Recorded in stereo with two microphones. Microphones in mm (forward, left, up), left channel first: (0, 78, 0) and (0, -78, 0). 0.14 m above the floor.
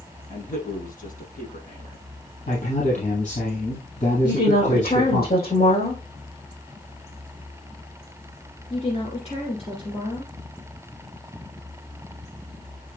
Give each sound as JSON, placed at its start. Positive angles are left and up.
{"t": 0.3, "sound": "a man speaking", "side_deg": 65, "distance_m": 5.0}
{"t": 2.5, "sound": "a man speaking", "side_deg": 55, "distance_m": 4.0}
{"t": 4.2, "sound": "a woman speaking", "side_deg": 80, "distance_m": 5.0}
{"t": 8.7, "sound": "a woman speaking", "side_deg": 40, "distance_m": 2.0}